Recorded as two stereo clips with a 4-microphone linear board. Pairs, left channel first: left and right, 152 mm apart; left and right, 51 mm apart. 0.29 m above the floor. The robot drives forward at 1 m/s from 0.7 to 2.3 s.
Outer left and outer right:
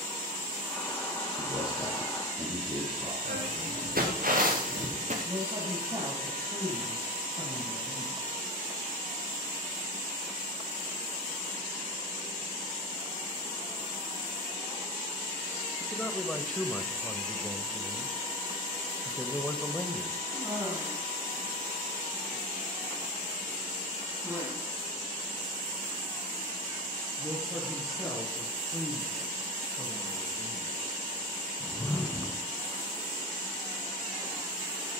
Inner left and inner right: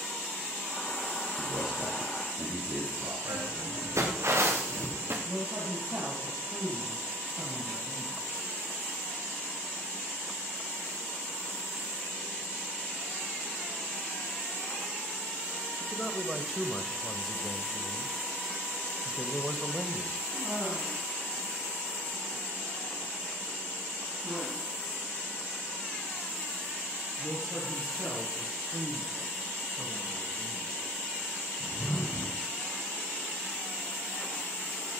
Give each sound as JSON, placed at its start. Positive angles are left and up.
{"t": 1.4, "sound": "a man speaking", "side_deg": -35, "distance_m": 3.0}
{"t": 3.2, "sound": "footsteps", "side_deg": -85, "distance_m": 3.5}
{"t": 5.2, "sound": "a man speaking", "side_deg": -30, "distance_m": 2.5}
{"t": 15.8, "sound": "a man speaking", "side_deg": 5, "distance_m": 1.0}
{"t": 20.3, "sound": "a cough", "side_deg": -15, "distance_m": 3.0}
{"t": 27.2, "sound": "a man speaking", "side_deg": 0, "distance_m": 4.0}
{"t": 31.6, "sound": "a whoosh", "side_deg": 15, "distance_m": 1.4}